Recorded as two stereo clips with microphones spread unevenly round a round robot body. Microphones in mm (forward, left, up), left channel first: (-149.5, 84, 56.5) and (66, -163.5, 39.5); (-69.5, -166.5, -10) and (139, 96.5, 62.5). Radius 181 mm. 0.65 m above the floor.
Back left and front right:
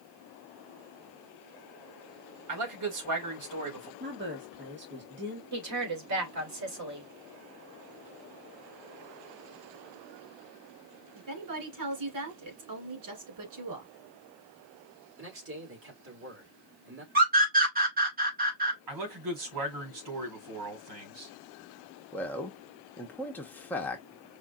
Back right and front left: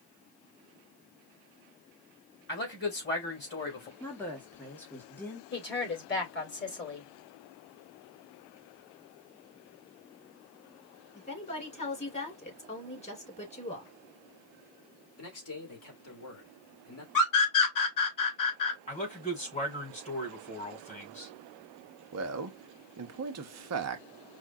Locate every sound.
2.5 s a man speaking: 75° right, 2.5 m
4.0 s a woman speaking: 65° right, 1.3 m
5.5 s a woman speaking: 80° right, 2.5 m
11.2 s a woman speaking: 65° right, 2.5 m
15.2 s a man speaking: 95° right, 2 m
17.1 s a scream: 110° right, 2.5 m
18.9 s a man speaking: 65° right, 2 m
22.1 s a man speaking: 45° left, 0.9 m